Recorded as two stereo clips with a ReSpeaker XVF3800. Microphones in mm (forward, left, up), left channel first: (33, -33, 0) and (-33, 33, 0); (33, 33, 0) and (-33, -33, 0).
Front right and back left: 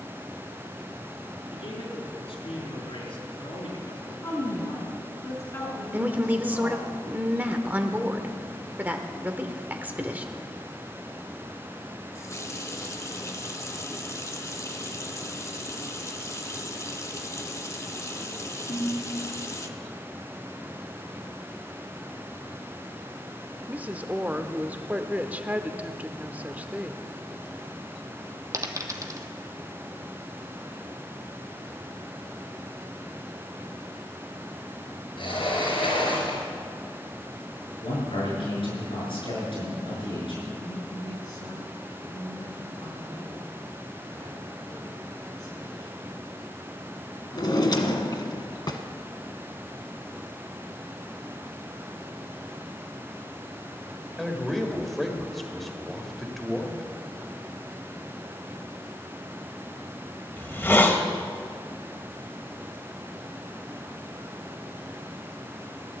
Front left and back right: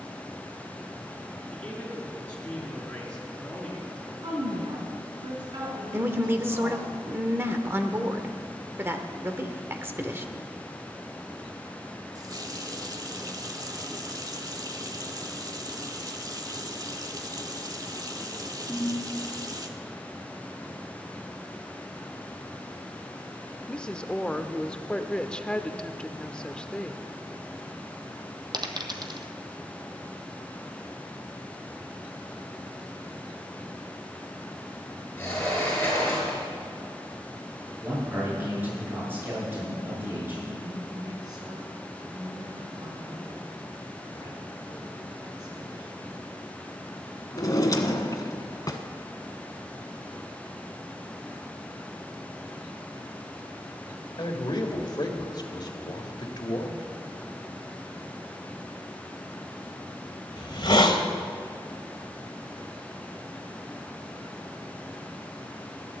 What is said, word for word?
Then we can leave a sort of map on board for that relief expedition. Missus Orr, who was quite rich, had attempted no such thing. One party came to pick out the skeleton of the agent. An agreeable fragrance was wafted toward them.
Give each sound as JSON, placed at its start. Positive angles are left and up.
{"t": 1.5, "sound": "a man speaking", "azimuth_deg": -35, "distance_m": 4.5}
{"t": 4.2, "sound": "a woman speaking", "azimuth_deg": -100, "distance_m": 4.0}
{"t": 5.9, "sound": "a woman speaking", "azimuth_deg": -175, "distance_m": 1.1}
{"t": 12.2, "sound": "a running tap", "azimuth_deg": -95, "distance_m": 1.1}
{"t": 18.7, "sound": "a ringtone", "azimuth_deg": -30, "distance_m": 4.0}
{"t": 23.7, "sound": "a woman speaking", "azimuth_deg": 100, "distance_m": 0.7}
{"t": 28.5, "sound": "a dropped coin", "azimuth_deg": -175, "distance_m": 1.3}
{"t": 35.2, "sound": "a sliding door", "azimuth_deg": -30, "distance_m": 5.0}
{"t": 37.8, "sound": "a man speaking", "azimuth_deg": -70, "distance_m": 7.5}
{"t": 40.6, "sound": "a woman speaking", "azimuth_deg": -90, "distance_m": 5.0}
{"t": 47.4, "sound": "a drawer", "azimuth_deg": -5, "distance_m": 1.4}
{"t": 54.2, "sound": "a man speaking", "azimuth_deg": 45, "distance_m": 1.8}
{"t": 60.4, "sound": "a hiss", "azimuth_deg": 15, "distance_m": 1.5}